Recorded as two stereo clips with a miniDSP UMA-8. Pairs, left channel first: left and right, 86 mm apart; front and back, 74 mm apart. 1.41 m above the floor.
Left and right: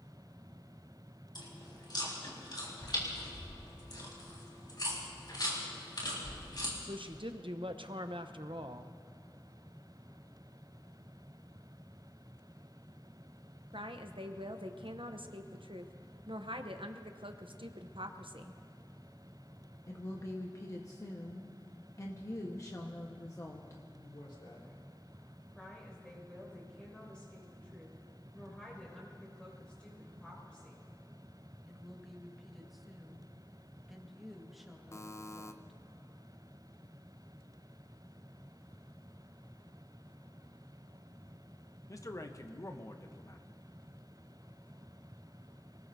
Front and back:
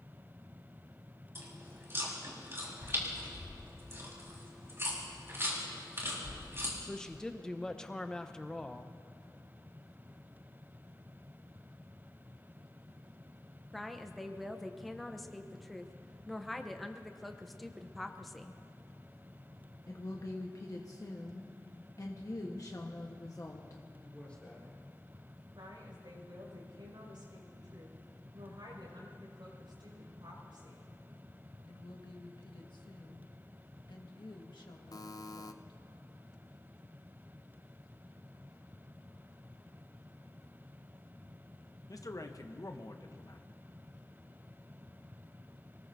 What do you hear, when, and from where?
1.4 s chewing: 125° left, 3.5 m
6.8 s a woman speaking: 80° right, 0.9 m
13.7 s a woman speaking: 90° right, 0.8 m
19.9 s a woman speaking: 40° left, 1.2 m
23.9 s a man speaking: 75° left, 3.5 m
25.6 s a woman speaking: 170° left, 6 m
31.7 s a woman speaking: straight ahead, 1.7 m
34.9 s a buzzer: 30° left, 0.6 m
41.9 s a man speaking: 40° left, 0.9 m